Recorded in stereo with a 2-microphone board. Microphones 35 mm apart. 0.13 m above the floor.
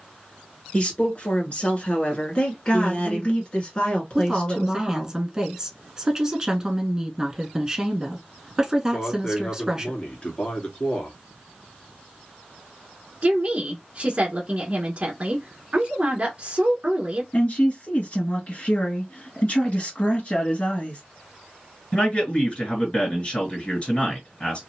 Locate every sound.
0.7 s a woman speaking: 35° left (ahead or behind), 1.8 m
2.4 s a woman speaking: 25° left (ahead or behind), 1.6 m
4.2 s a woman speaking: 20° right (ahead or behind), 1.1 m
8.9 s a man speaking: 30° left (ahead or behind), 1.6 m
13.2 s a woman speaking: 35° right (ahead or behind), 1.3 m
17.3 s a woman speaking: 40° left (ahead or behind), 2 m
21.9 s a man speaking: 30° left (ahead or behind), 2.5 m